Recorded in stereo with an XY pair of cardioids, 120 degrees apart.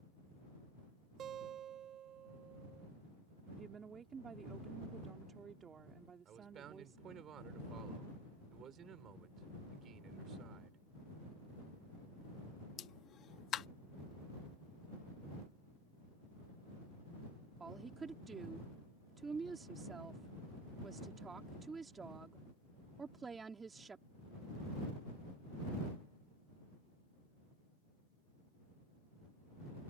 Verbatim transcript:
He had been awakened by the opening of the dormitory door and by the I sound of voices. I was bound in point of honor to follow. It was in a moment, Nagin at her side. All he could do to amuse himself was to talk to his dog or play on his shep.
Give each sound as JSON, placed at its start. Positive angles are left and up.
{"t": 1.2, "sound": "a guitar", "azimuth_deg": -65}
{"t": 3.6, "sound": "a woman speaking", "azimuth_deg": -40}
{"t": 6.2, "sound": "a man speaking", "azimuth_deg": -55}
{"t": 12.8, "sound": "a pop", "azimuth_deg": 55}
{"t": 17.6, "sound": "a woman speaking", "azimuth_deg": -25}